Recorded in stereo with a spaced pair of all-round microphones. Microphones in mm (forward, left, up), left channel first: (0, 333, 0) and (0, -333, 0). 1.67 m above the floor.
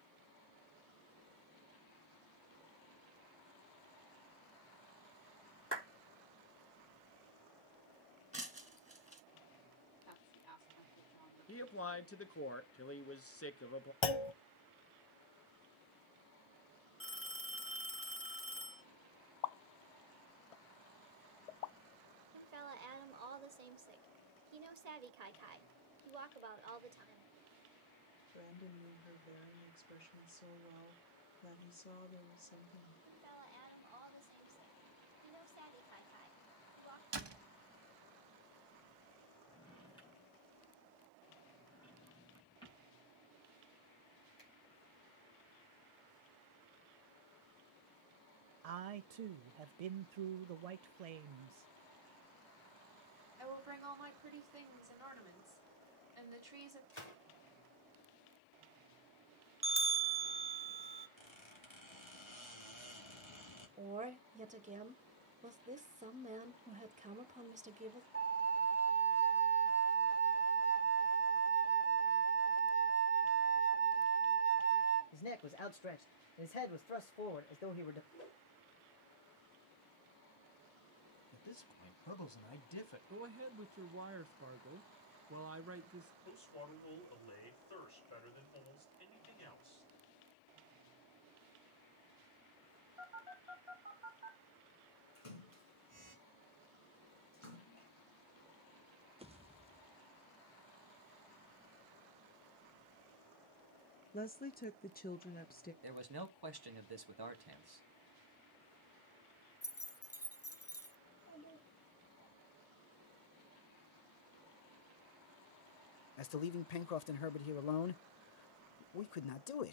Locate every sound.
5.7 s a clap: 20° right (ahead or behind), 4 m
8.3 s breaking glass: 10° right (ahead or behind), 2 m
10.0 s a woman speaking: 30° left (ahead or behind), 3 m
11.5 s a man speaking: 20° left (ahead or behind), 1.1 m
14.0 s a clunk: 45° left (ahead or behind), 0.7 m
17.0 s a phone ringing: 20° left (ahead or behind), 2.0 m
19.4 s a pop: 75° left (ahead or behind), 0.5 m
22.3 s a woman speaking: 70° right (ahead or behind), 1.2 m
28.3 s a woman speaking: 75° left (ahead or behind), 2.5 m
33.0 s a woman speaking: 50° right (ahead or behind), 2 m
37.1 s a door slam: 40° right (ahead or behind), 1.1 m
39.4 s a drawer: 5° left (ahead or behind), 7 m
44.4 s a finger snap: 50° left (ahead or behind), 4 m
48.6 s a man speaking: 65° right (ahead or behind), 0.6 m
53.4 s a woman speaking: 40° right (ahead or behind), 5 m
56.9 s a gunshot: 70° left (ahead or behind), 3 m
59.6 s a bell: 10° right (ahead or behind), 1.2 m
61.2 s a squeak: 45° left (ahead or behind), 2.5 m
63.8 s a woman speaking: 10° right (ahead or behind), 1.4 m
68.1 s a flute: 60° left (ahead or behind), 1.7 m
75.1 s a man speaking: 70° left (ahead or behind), 1.1 m
78.1 s a whoosh: 20° left (ahead or behind), 6 m
81.3 s a man speaking: 40° left (ahead or behind), 1.4 m
83.1 s a man speaking: 20° right (ahead or behind), 1.0 m
86.2 s a man speaking: 35° right (ahead or behind), 6 m
93.0 s a phone buzzing: 50° right (ahead or behind), 3.5 m
95.2 s a splash: 50° left (ahead or behind), 4.5 m
99.2 s a pop: 10° right (ahead or behind), 0.8 m
104.1 s a woman speaking: 15° left (ahead or behind), 0.6 m
105.8 s a man speaking: 35° right (ahead or behind), 1.4 m
109.6 s keys jangling: 25° left (ahead or behind), 0.6 m
111.0 s a child speaking: 20° left (ahead or behind), 2 m
116.2 s a man speaking: 70° left (ahead or behind), 0.6 m